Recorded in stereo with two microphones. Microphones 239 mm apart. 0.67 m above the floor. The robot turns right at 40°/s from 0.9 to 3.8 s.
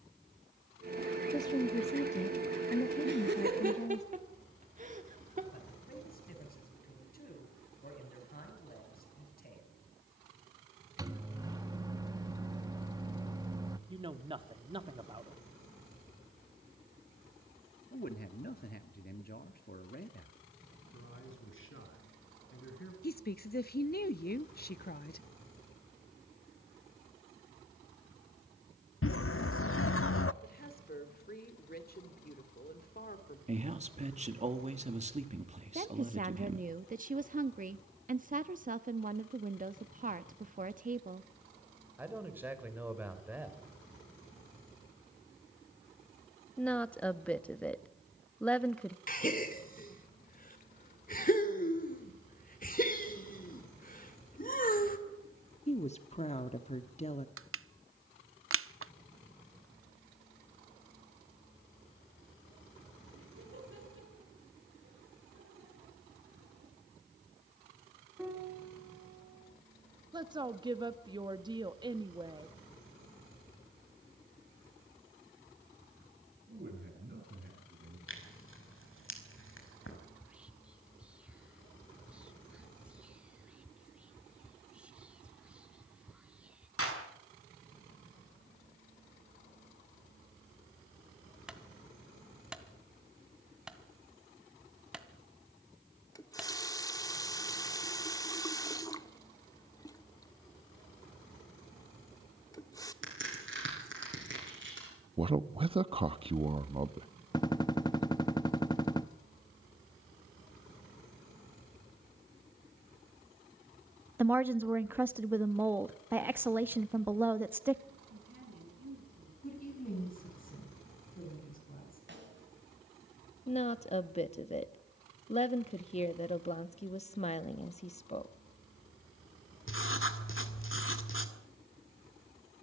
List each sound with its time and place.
1.3 s a woman speaking: 20° left, 0.6 m; by 4.0 s 120° left, 0.6 m
3.0 s laughter: 55° right (ahead or behind), 1.6 m; by 5.4 s 35° right (ahead or behind), 1.6 m
5.5 s a man speaking: 40° left (ahead or behind), 5 m
11.0 s a microwave: 15° right (ahead or behind), 1.0 m
13.9 s a man speaking: 25° right (ahead or behind), 1.3 m
17.9 s a man speaking: 45° left (ahead or behind), 1.1 m
20.9 s a man speaking: 65° left (ahead or behind), 5 m
23.0 s a woman speaking: 45° left (ahead or behind), 0.6 m
29.0 s a whoosh: 70° left (ahead or behind), 0.5 m
30.4 s a woman speaking: 45° left (ahead or behind), 2 m
33.5 s a man speaking: 30° right (ahead or behind), 1.5 m
35.8 s a woman speaking: 40° right (ahead or behind), 0.6 m
42.0 s a man speaking: 10° right (ahead or behind), 2.5 m
46.6 s a woman speaking: 5° left (ahead or behind), 0.6 m
49.1 s a gasp: 40° left (ahead or behind), 2.5 m
55.7 s a woman speaking: 30° left (ahead or behind), 1.0 m
57.4 s crushing: 75° right (ahead or behind), 0.5 m
63.1 s laughter: 60° right (ahead or behind), 9.5 m
68.2 s a piano: 10° right (ahead or behind), 6 m
70.1 s a woman speaking: 20° right (ahead or behind), 0.9 m
76.5 s a man speaking: 50° right (ahead or behind), 9 m
78.1 s tearing paper: 65° left (ahead or behind), 5 m
80.2 s whispering: 5° right (ahead or behind), 1.3 m
86.8 s a clap: 80° left, 5.5 m
91.5 s a clunk: 5° right (ahead or behind), 1.9 m
96.2 s a running tap: 15° left (ahead or behind), 1.0 m
103.0 s a crack: 60° right (ahead or behind), 7.5 m
105.2 s a man speaking: 25° right (ahead or behind), 0.5 m
107.3 s a gunshot: 20° left (ahead or behind), 0.6 m
114.2 s a woman speaking: 10° right (ahead or behind), 0.6 m
117.9 s a woman speaking: 85° right, 7.5 m
119.4 s a woman speaking: 40° left (ahead or behind), 7 m
122.1 s a snare drum: 55° right (ahead or behind), 4.5 m
123.5 s a woman speaking: 30° left (ahead or behind), 0.7 m
129.7 s writing: 65° left (ahead or behind), 1.9 m